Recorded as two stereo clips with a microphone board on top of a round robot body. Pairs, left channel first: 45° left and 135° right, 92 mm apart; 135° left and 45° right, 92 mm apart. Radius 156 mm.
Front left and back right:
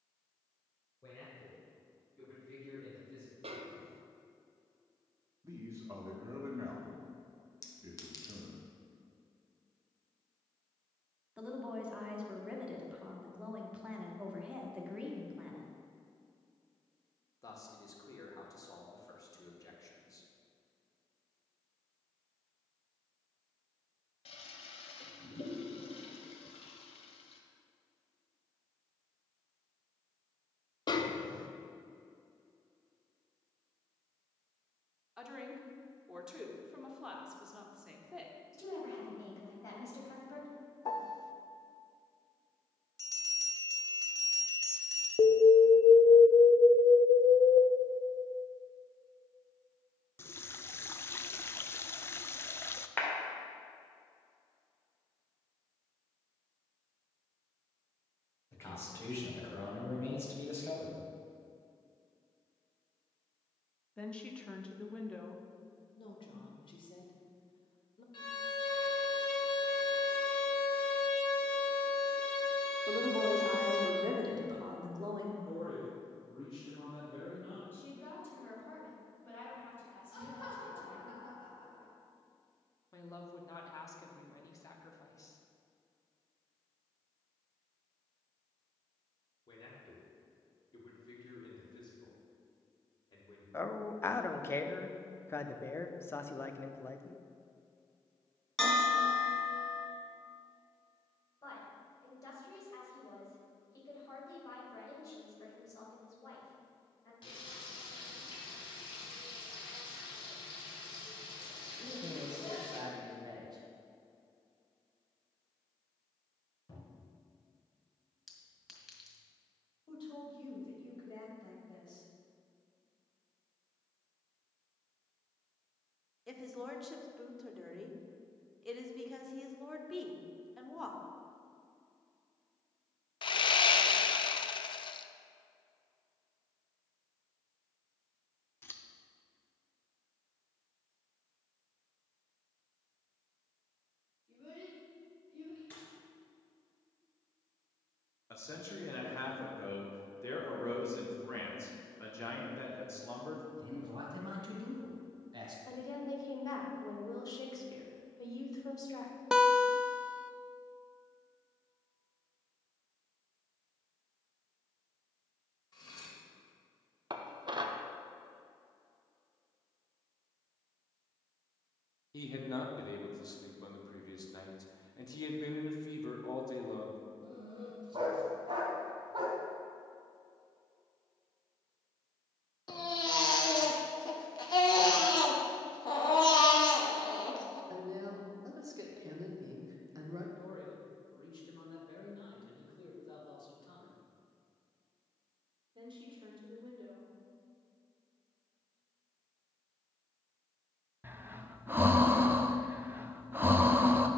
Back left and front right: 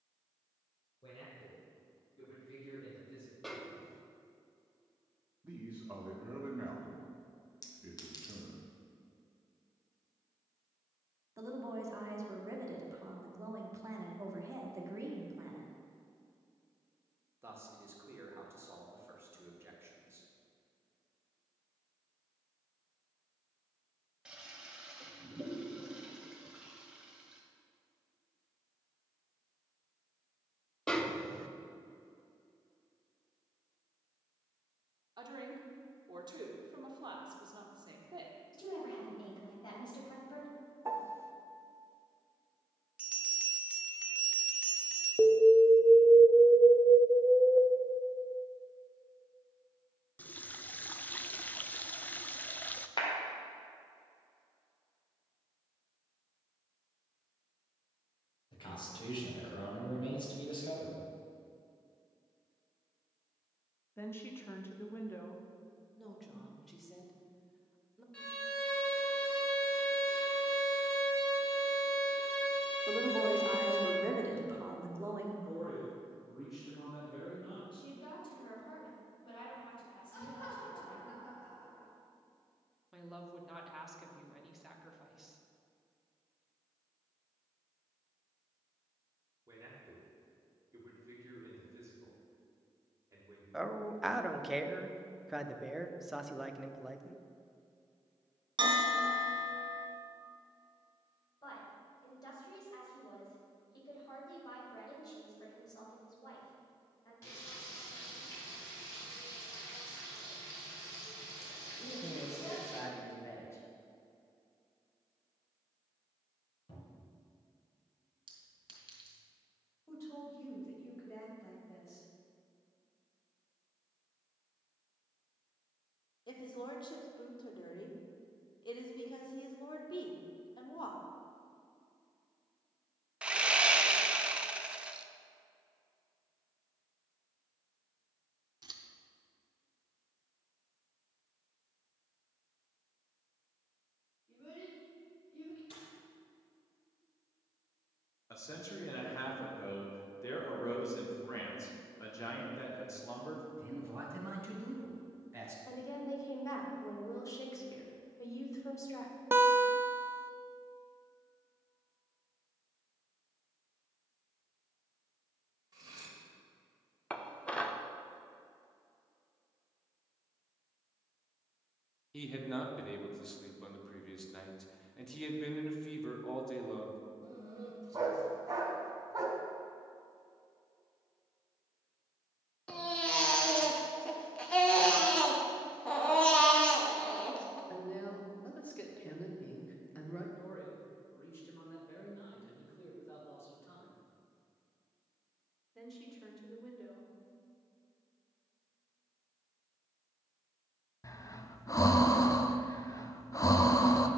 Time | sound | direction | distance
1.0 | a man speaking | 105° left | 2.0 m
3.4 | a snare drum | 135° right | 0.5 m
5.4 | a man speaking | 105° right | 1.3 m
7.6 | a clink | 90° left | 1.4 m
11.4 | a woman speaking | 65° right | 1.6 m
17.4 | a man speaking | 10° left | 1.7 m
24.2 | a toilet flushing | 35° left | 0.8 m
30.9 | a snare drum | 55° left | 0.7 m
35.2 | a woman speaking | 55° right | 1.5 m
38.5 | a woman speaking | 100° left | 2.5 m
40.9 | a piano | 10° left | 0.7 m
43.0 | a bell | 120° right | 1.7 m
45.2 | an alarm | 50° left | 0.7 m
50.2 | a running tap | 80° left | 0.5 m
53.0 | a clap | 115° left | 1.7 m
58.5 | a man speaking | 105° left | 2.5 m
64.0 | a woman speaking | 110° left | 1.1 m
66.0 | a woman speaking | 45° left | 1.7 m
68.1 | a violin | 60° left | 2.5 m
72.9 | a woman speaking | 105° right | 1.4 m
75.4 | a man speaking | 85° left | 2 m
77.7 | a woman speaking | 110° left | 3 m
80.1 | laughter | 70° left | 3 m
82.9 | a woman speaking | 40° left | 1.5 m
89.5 | a man speaking | 10° left | 1.7 m
93.5 | a man speaking | 40° left | 0.8 m
98.6 | a bell | 40° right | 2 m
101.4 | a woman speaking | 95° left | 3 m
107.2 | frying | 75° left | 2.5 m
111.8 | a man speaking | 170° right | 2 m
116.7 | a cupboard door | 95° left | 2.5 m
118.3 | a clink | 45° right | 1.8 m
119.9 | a woman speaking | 80° left | 3 m
126.3 | a woman speaking | 140° left | 1.3 m
133.2 | sawing | 30° left | 0.5 m
138.6 | scissors | 15° right | 0.8 m
144.3 | a child speaking | 80° left | 3.5 m
145.7 | a dropped coin | 115° left | 2.5 m
148.3 | a man speaking | 95° left | 1.9 m
153.6 | a man speaking | 105° right | 1.8 m
155.7 | a woman speaking | 85° left | 1.5 m
159.3 | a guitar | 65° right | 0.6 m
165.7 | cutlery clinking | straight ahead | 1.8 m
167.1 | dishes clattering | 150° right | 0.8 m
172.1 | a man speaking | 50° left | 1.4 m
177.2 | a dog barking | 100° right | 1.4 m
182.7 | a baby crying | 60° left | 1.3 m
187.7 | a woman speaking | 160° right | 1.6 m
190.4 | a man speaking | 75° left | 2.5 m
195.8 | a woman speaking | 135° right | 2 m
201.0 | breathing | 170° left | 0.6 m